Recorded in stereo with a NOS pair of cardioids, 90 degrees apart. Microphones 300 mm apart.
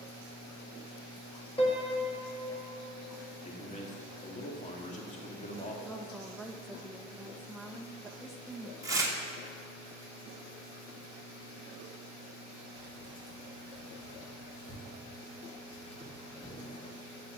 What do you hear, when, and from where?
1.6 s a piano: 15° left, 1.8 m
3.4 s a man speaking: 25° left, 2.0 m
5.8 s a woman speaking: straight ahead, 1.5 m
8.8 s tearing paper: 10° right, 2.0 m
12.8 s keys jangling: 15° left, 2.5 m